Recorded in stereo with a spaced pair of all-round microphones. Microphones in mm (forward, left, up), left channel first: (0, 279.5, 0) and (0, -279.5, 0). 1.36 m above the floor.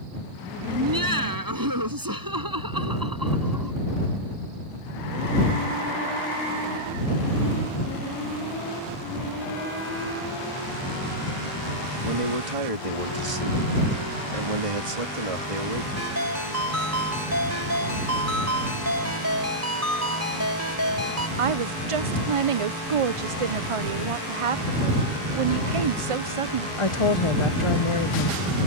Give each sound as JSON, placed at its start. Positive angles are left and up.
{"t": 0.7, "sound": "laughter", "side_deg": -35}
{"t": 12.1, "sound": "a man speaking", "side_deg": -75}
{"t": 16.0, "sound": "a ringtone", "side_deg": -25}
{"t": 21.4, "sound": "a woman speaking", "side_deg": -65}
{"t": 26.8, "sound": "a woman speaking", "side_deg": 60}